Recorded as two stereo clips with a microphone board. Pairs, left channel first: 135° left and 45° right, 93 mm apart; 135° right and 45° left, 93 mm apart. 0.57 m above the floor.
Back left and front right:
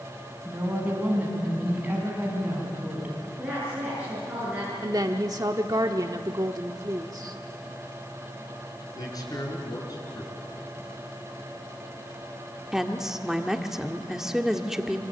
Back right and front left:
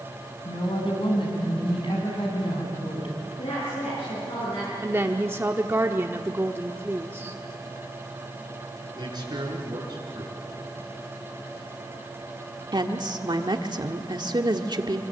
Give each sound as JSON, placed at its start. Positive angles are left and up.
{"t": 0.5, "sound": "a woman speaking", "azimuth_deg": -115, "distance_m": 5.5}
{"t": 3.4, "sound": "a woman speaking", "azimuth_deg": -120, "distance_m": 9.5}
{"t": 4.8, "sound": "a woman speaking", "azimuth_deg": -10, "distance_m": 1.0}
{"t": 8.9, "sound": "a man speaking", "azimuth_deg": 90, "distance_m": 6.0}
{"t": 12.7, "sound": "a woman speaking", "azimuth_deg": 40, "distance_m": 1.6}